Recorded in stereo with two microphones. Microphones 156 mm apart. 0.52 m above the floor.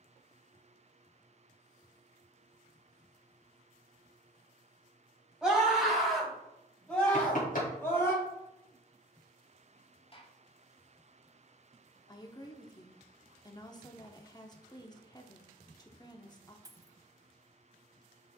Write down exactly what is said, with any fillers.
I agree with you, and also that it has pleased heaven to grant us all.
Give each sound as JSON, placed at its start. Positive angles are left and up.
{"t": 5.4, "sound": "a scream", "side_deg": -5, "distance_m": 3.5}
{"t": 7.1, "sound": "knocking", "side_deg": 65, "distance_m": 2.5}
{"t": 10.1, "sound": "a gunshot", "side_deg": 40, "distance_m": 1.1}
{"t": 12.1, "sound": "a woman speaking", "side_deg": 25, "distance_m": 0.9}
{"t": 16.6, "sound": "a dropped coin", "side_deg": -20, "distance_m": 0.8}